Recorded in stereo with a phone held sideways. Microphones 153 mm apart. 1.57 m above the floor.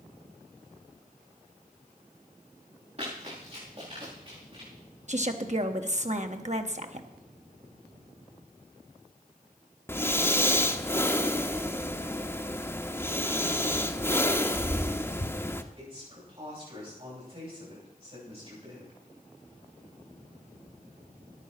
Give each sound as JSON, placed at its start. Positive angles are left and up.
{"t": 3.0, "sound": "running footsteps", "side_deg": -45, "distance_m": 9.0}
{"t": 5.1, "sound": "a woman speaking", "side_deg": -50, "distance_m": 1.4}
{"t": 9.9, "sound": "breathing", "side_deg": 15, "distance_m": 1.0}
{"t": 15.8, "sound": "a woman speaking", "side_deg": -40, "distance_m": 9.5}